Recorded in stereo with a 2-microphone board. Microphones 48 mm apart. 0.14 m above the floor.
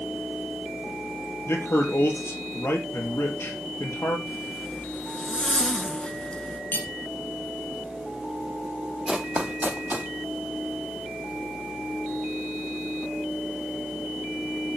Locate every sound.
1.5 s a man speaking: 70° left (ahead or behind), 2.5 m
4.3 s a zipper: 20° left (ahead or behind), 0.9 m
6.7 s cutlery clinking: 45° left (ahead or behind), 2 m
9.1 s running footsteps: 20° right (ahead or behind), 1.3 m; by 10.1 s 40° right (ahead or behind), 2.0 m